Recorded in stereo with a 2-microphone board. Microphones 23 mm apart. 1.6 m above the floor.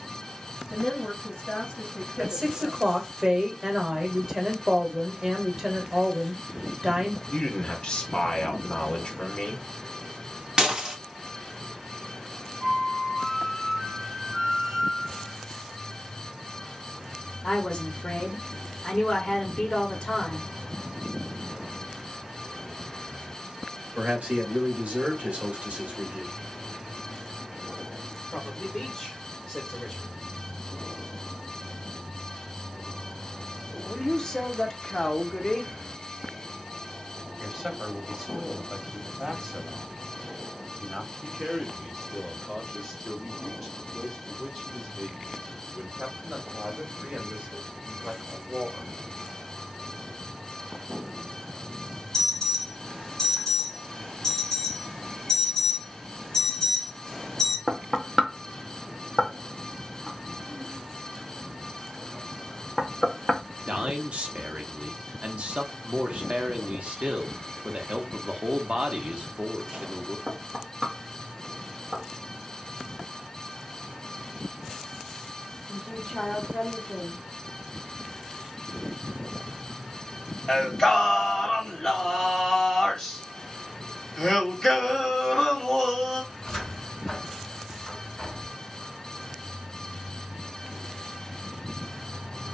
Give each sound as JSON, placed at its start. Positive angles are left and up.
{"t": 0.7, "sound": "a woman speaking", "side_deg": 55, "distance_m": 1.6}
{"t": 2.2, "sound": "a woman speaking", "side_deg": -25, "distance_m": 0.8}
{"t": 7.3, "sound": "a man speaking", "side_deg": 40, "distance_m": 1.0}
{"t": 10.6, "sound": "dishes clattering", "side_deg": -30, "distance_m": 1.0}
{"t": 12.6, "sound": "a flute", "side_deg": 25, "distance_m": 1.9}
{"t": 17.4, "sound": "a woman speaking", "side_deg": 40, "distance_m": 1.2}
{"t": 23.9, "sound": "a man speaking", "side_deg": -80, "distance_m": 1.2}
{"t": 28.3, "sound": "a man speaking", "side_deg": 35, "distance_m": 1.4}
{"t": 33.7, "sound": "a man speaking", "side_deg": 25, "distance_m": 0.7}
{"t": 37.4, "sound": "a man speaking", "side_deg": -25, "distance_m": 0.9}
{"t": 41.2, "sound": "a man speaking", "side_deg": 15, "distance_m": 1.2}
{"t": 46.0, "sound": "a man speaking", "side_deg": -65, "distance_m": 1.2}
{"t": 52.1, "sound": "an alarm", "side_deg": 25, "distance_m": 1.6}
{"t": 57.7, "sound": "knocking", "side_deg": 5, "distance_m": 0.6}
{"t": 63.6, "sound": "a man speaking", "side_deg": -65, "distance_m": 0.7}
{"t": 70.3, "sound": "knocking", "side_deg": -10, "distance_m": 0.9}
{"t": 75.7, "sound": "a woman speaking", "side_deg": 0, "distance_m": 1.8}
{"t": 80.5, "sound": "singing", "side_deg": 20, "distance_m": 1.7}
{"t": 86.3, "sound": "a cupboard door", "side_deg": -5, "distance_m": 1.9}